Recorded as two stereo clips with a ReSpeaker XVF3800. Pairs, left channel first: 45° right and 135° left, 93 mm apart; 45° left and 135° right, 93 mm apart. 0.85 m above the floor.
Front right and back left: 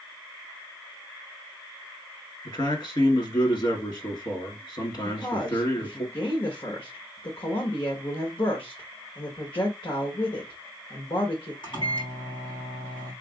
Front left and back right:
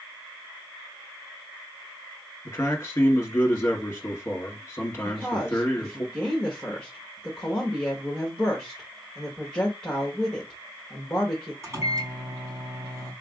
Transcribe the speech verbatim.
The tracks seem as good as ever so far, sometimes for Because thirty or if he forty. gained the thirst, the Columbiad would have burst, and the projectile with it, and Barbicane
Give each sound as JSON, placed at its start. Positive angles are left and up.
{"t": 2.5, "sound": "a man speaking", "azimuth_deg": -15, "distance_m": 1.6}
{"t": 5.0, "sound": "a woman speaking", "azimuth_deg": -40, "distance_m": 1.2}
{"t": 11.6, "sound": "a microwave", "azimuth_deg": -80, "distance_m": 3.5}